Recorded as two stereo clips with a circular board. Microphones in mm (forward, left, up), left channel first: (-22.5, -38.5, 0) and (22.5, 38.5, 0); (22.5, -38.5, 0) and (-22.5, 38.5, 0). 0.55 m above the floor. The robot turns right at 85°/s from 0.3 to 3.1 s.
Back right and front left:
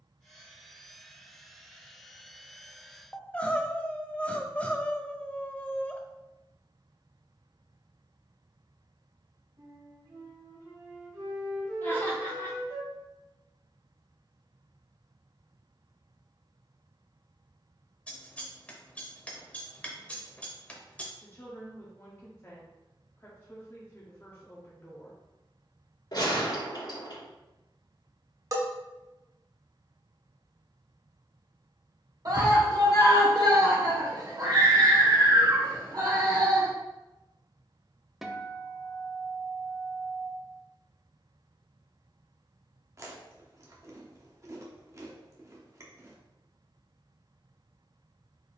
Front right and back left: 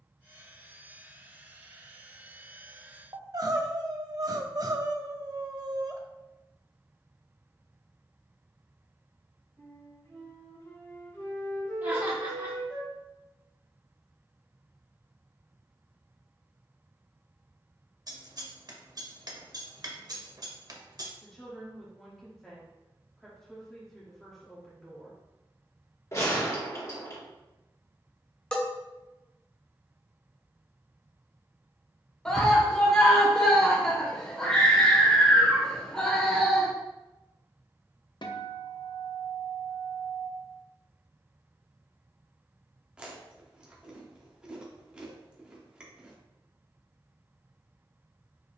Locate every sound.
3.1 s crying: 165° left, 0.5 m
9.6 s a flute: 5° left, 1.5 m
11.8 s laughter: 175° right, 1.5 m
18.1 s scissors: 165° left, 0.8 m
21.2 s a woman speaking: 135° right, 1.0 m
26.1 s a gunshot: 105° right, 1.8 m
28.5 s a bell: 15° left, 1.0 m
32.2 s a scream: 20° left, 1.6 m
38.2 s a guitar: 25° right, 0.6 m
43.0 s chewing: 50° left, 1.0 m